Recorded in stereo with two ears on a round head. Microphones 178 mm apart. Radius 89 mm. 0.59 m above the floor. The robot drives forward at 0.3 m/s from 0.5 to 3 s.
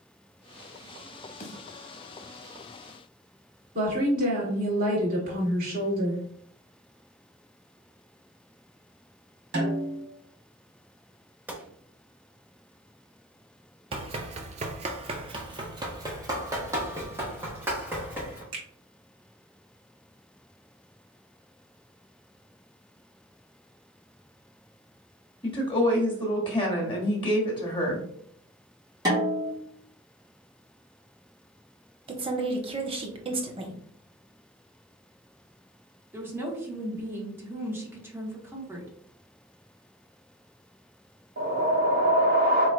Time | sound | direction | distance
1.4 | a snare drum | 35° left (ahead or behind) | 0.9 m
3.8 | a woman speaking | 45° right (ahead or behind) | 1.7 m
9.5 | a snare drum | 65° right (ahead or behind) | 1.9 m
11.5 | a gunshot | 10° right (ahead or behind) | 0.6 m
13.9 | running footsteps | 30° right (ahead or behind) | 0.7 m
18.5 | a finger snap | 70° right (ahead or behind) | 1.5 m
25.4 | a woman speaking | 25° left (ahead or behind) | 1.2 m
29.1 | a snare drum | 20° right (ahead or behind) | 2 m
32.1 | a woman speaking | 30° right (ahead or behind) | 0.7 m
36.1 | a woman speaking | 10° right (ahead or behind) | 0.9 m
41.4 | a whoosh | 50° right (ahead or behind) | 1.5 m